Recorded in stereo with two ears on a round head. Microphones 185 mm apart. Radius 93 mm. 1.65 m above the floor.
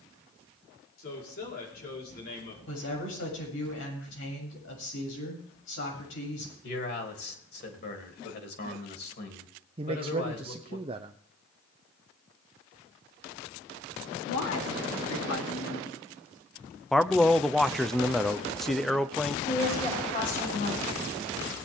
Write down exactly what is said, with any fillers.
So Sylla chose the name of. Was ever such a view entertained of Caesar, Socrates? Dear Alice, said Bernard, who had his arm in a sling. He but makes ready to secure that up. Why? Far below, the watchers in the meadow see the arrow plane.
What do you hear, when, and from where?
1.0 s a man speaking: 50° left (ahead or behind), 4.5 m
2.7 s a woman speaking: 65° left (ahead or behind), 7.5 m
6.6 s a man speaking: 50° left (ahead or behind), 2.5 m
9.8 s a man speaking: 25° right (ahead or behind), 0.6 m
14.3 s a woman speaking: 80° left, 3 m
16.9 s a man speaking: centre (ahead or behind), 0.6 m
19.4 s a woman speaking: 40° left (ahead or behind), 6 m